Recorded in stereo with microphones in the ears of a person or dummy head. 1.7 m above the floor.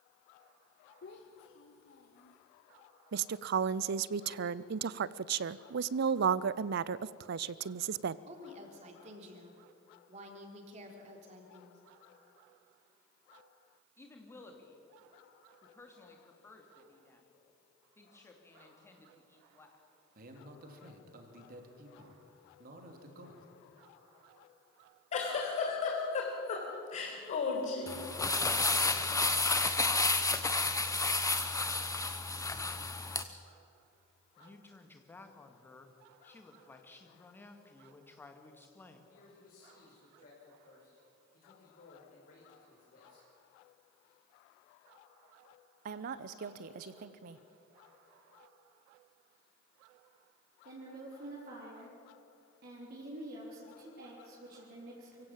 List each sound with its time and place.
1.0 s a child speaking: 65° left (ahead or behind), 1.4 m; by 2.4 s 60° left (ahead or behind), 1.9 m
3.1 s a woman speaking: 65° right (ahead or behind), 0.5 m
8.3 s a woman speaking: 40° right (ahead or behind), 3.5 m
14.0 s a woman speaking: 15° left (ahead or behind), 3 m
20.1 s a man speaking: 55° right (ahead or behind), 3 m
25.1 s a giggle: 45° left (ahead or behind), 3.5 m
27.9 s crumpling: 20° left (ahead or behind), 0.9 m
34.4 s a man speaking: 10° left (ahead or behind), 2 m
39.1 s a man speaking: 50° left (ahead or behind), 6.5 m
45.9 s a woman speaking: 45° right (ahead or behind), 0.7 m
50.6 s a woman speaking: 55° right (ahead or behind), 3.5 m